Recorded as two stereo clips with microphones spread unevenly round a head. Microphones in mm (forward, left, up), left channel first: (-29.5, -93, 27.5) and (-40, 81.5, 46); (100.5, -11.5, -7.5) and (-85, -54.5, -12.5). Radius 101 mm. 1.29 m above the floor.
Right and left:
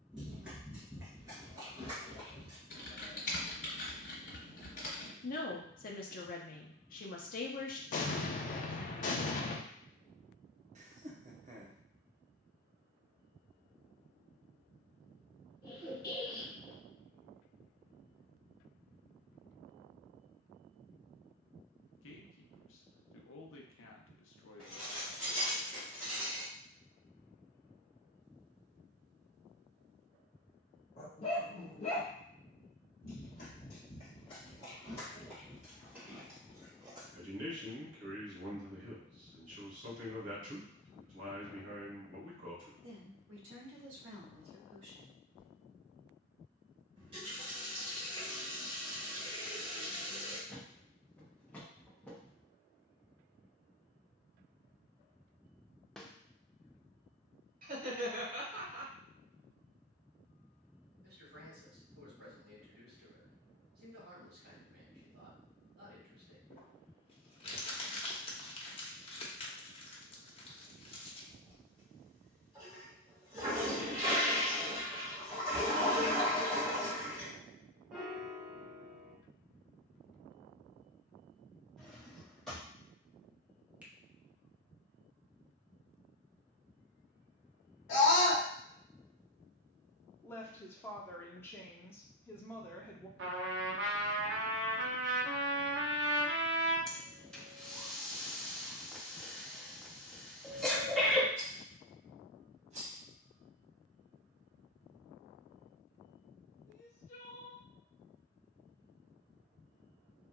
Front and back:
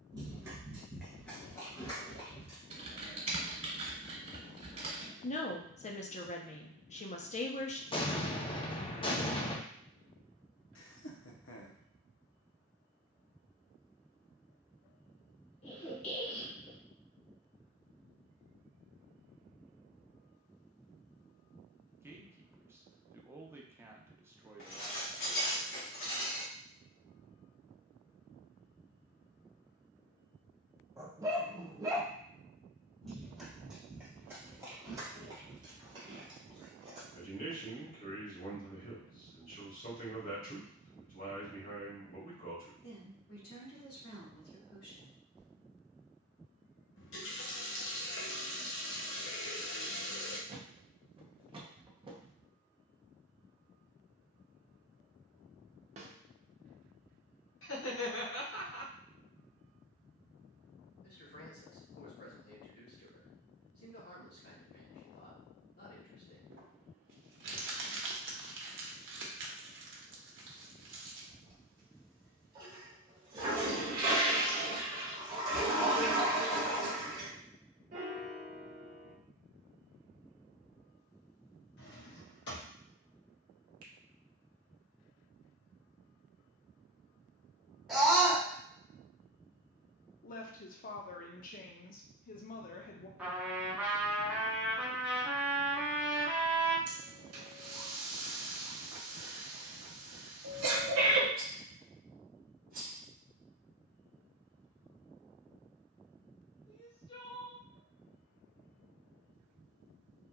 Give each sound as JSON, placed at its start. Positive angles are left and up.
{"t": 0.1, "sound": "running footsteps", "azimuth_deg": 165, "distance_m": 1.3}
{"t": 2.7, "sound": "typing on a keyboard", "azimuth_deg": -120, "distance_m": 1.7}
{"t": 5.2, "sound": "a woman speaking", "azimuth_deg": -45, "distance_m": 0.6}
{"t": 7.9, "sound": "an explosion", "azimuth_deg": -50, "distance_m": 0.5}
{"t": 10.8, "sound": "laughter", "azimuth_deg": 40, "distance_m": 0.6}
{"t": 15.6, "sound": "a squeak", "azimuth_deg": -15, "distance_m": 1.7}
{"t": 22.0, "sound": "a man speaking", "azimuth_deg": -90, "distance_m": 0.7}
{"t": 24.6, "sound": "dishes clattering", "azimuth_deg": 0, "distance_m": 1.7}
{"t": 31.0, "sound": "a dog barking", "azimuth_deg": -110, "distance_m": 0.7}
{"t": 33.0, "sound": "running footsteps", "azimuth_deg": -75, "distance_m": 1.6}
{"t": 37.1, "sound": "a man speaking", "azimuth_deg": 65, "distance_m": 1.7}
{"t": 42.8, "sound": "a woman speaking", "azimuth_deg": 60, "distance_m": 1.5}
{"t": 45.4, "sound": "a whoosh", "azimuth_deg": 0, "distance_m": 1.4}
{"t": 47.0, "sound": "a running tap", "azimuth_deg": 30, "distance_m": 0.9}
{"t": 50.5, "sound": "a thud", "azimuth_deg": -170, "distance_m": 0.6}
{"t": 56.0, "sound": "a snare drum", "azimuth_deg": -165, "distance_m": 0.6}
{"t": 57.6, "sound": "laughter", "azimuth_deg": 45, "distance_m": 1.2}
{"t": 61.0, "sound": "a man speaking", "azimuth_deg": 55, "distance_m": 1.9}
{"t": 66.5, "sound": "crumpling", "azimuth_deg": -145, "distance_m": 0.9}
{"t": 71.3, "sound": "a toilet flushing", "azimuth_deg": 145, "distance_m": 1.1}
{"t": 77.9, "sound": "a piano", "azimuth_deg": 175, "distance_m": 0.9}
{"t": 81.8, "sound": "a drawer", "azimuth_deg": 5, "distance_m": 1.0}
{"t": 83.8, "sound": "a finger snap", "azimuth_deg": 175, "distance_m": 0.7}
{"t": 87.9, "sound": "a scream", "azimuth_deg": -85, "distance_m": 0.9}
{"t": 90.2, "sound": "a woman speaking", "azimuth_deg": -20, "distance_m": 0.5}
{"t": 93.2, "sound": "a trumpet", "azimuth_deg": 110, "distance_m": 0.8}
{"t": 96.9, "sound": "breathing", "azimuth_deg": -175, "distance_m": 1.0}
{"t": 101.4, "sound": "a rattle", "azimuth_deg": 140, "distance_m": 0.9}
{"t": 106.7, "sound": "crying", "azimuth_deg": -45, "distance_m": 0.9}